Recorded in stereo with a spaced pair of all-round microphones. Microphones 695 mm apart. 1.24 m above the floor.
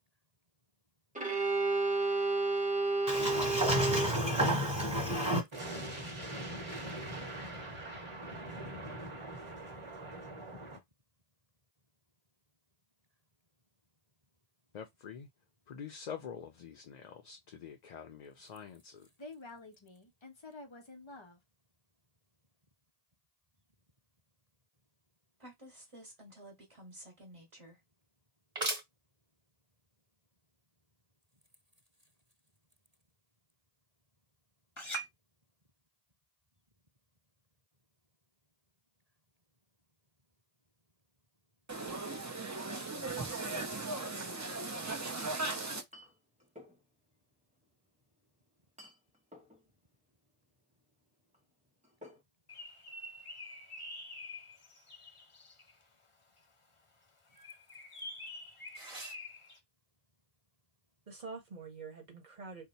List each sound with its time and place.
1.1 s a violin: 10° right (ahead or behind), 0.9 m
3.1 s a sliding door: 10° right (ahead or behind), 1.5 m
5.5 s an explosion: 45° right (ahead or behind), 1.2 m
14.7 s a man speaking: 75° left (ahead or behind), 0.6 m
19.2 s a woman speaking: 40° left (ahead or behind), 0.7 m
25.4 s a woman speaking: 50° right (ahead or behind), 1.3 m
28.6 s crushing: 50° right (ahead or behind), 1.6 m
34.8 s a clink: 45° left (ahead or behind), 1.2 m
41.7 s frying: 25° right (ahead or behind), 0.5 m
45.9 s a clink: 10° right (ahead or behind), 0.7 m
52.5 s a bird: 45° left (ahead or behind), 0.8 m
58.8 s tearing paper: 45° right (ahead or behind), 1.2 m
61.1 s a woman speaking: 85° right, 1.1 m